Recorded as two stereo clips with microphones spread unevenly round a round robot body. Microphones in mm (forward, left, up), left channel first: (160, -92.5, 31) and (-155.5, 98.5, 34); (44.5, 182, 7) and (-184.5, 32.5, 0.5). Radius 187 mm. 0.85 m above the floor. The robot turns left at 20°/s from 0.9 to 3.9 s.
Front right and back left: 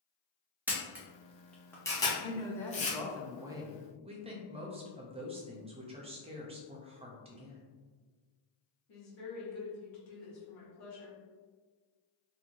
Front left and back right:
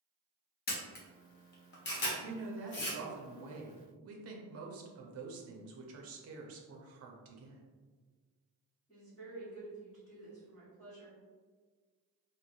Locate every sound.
0.7 s a camera shutter: 65° left, 0.8 m; by 3.0 s 25° left, 0.8 m
2.2 s a woman speaking: 105° right, 0.6 m; by 7.6 s 140° right, 0.6 m
8.9 s a woman speaking: 35° right, 1.7 m